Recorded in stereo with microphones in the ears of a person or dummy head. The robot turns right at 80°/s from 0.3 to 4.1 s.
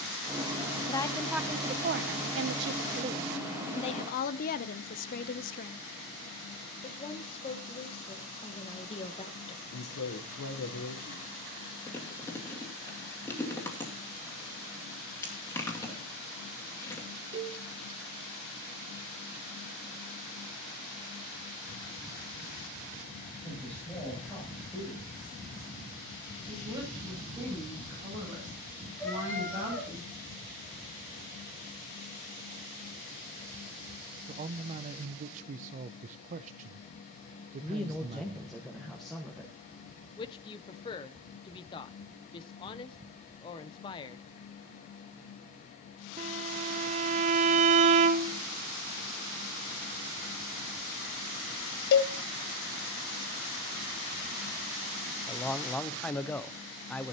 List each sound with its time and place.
0.9 s a woman speaking: 155° left, 0.7 m; by 5.9 s 50° left, 0.7 m
6.8 s a woman speaking: 30° left (ahead or behind), 1.3 m
9.7 s a man speaking: 85° left, 1.1 m
11.9 s chewing: 15° left (ahead or behind), 2.5 m
17.3 s a cowbell: 30° right (ahead or behind), 1.9 m
23.4 s a man speaking: 5° left (ahead or behind), 8 m
26.5 s a woman speaking: 20° right (ahead or behind), 8 m
29.0 s a cat meowing: 15° left (ahead or behind), 6.5 m
34.3 s a man speaking: 40° right (ahead or behind), 0.5 m
37.6 s a woman speaking: centre (ahead or behind), 1.3 m
40.2 s a man speaking: 25° left (ahead or behind), 0.7 m
46.2 s a violin: 40° right (ahead or behind), 0.6 m
51.9 s a cowbell: 60° left (ahead or behind), 0.6 m
55.3 s a man speaking: 5° left (ahead or behind), 0.6 m